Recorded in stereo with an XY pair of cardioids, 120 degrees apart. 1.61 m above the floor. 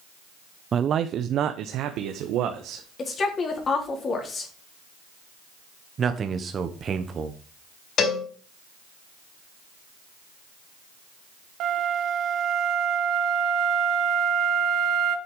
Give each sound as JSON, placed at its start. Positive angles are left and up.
{"t": 0.7, "sound": "a man speaking", "azimuth_deg": -40, "distance_m": 0.6}
{"t": 3.0, "sound": "a woman speaking", "azimuth_deg": 35, "distance_m": 4.0}
{"t": 6.0, "sound": "a man speaking", "azimuth_deg": -40, "distance_m": 1.2}
{"t": 8.0, "sound": "a cowbell", "azimuth_deg": 50, "distance_m": 4.5}
{"t": 11.6, "sound": "a flute", "azimuth_deg": -70, "distance_m": 1.5}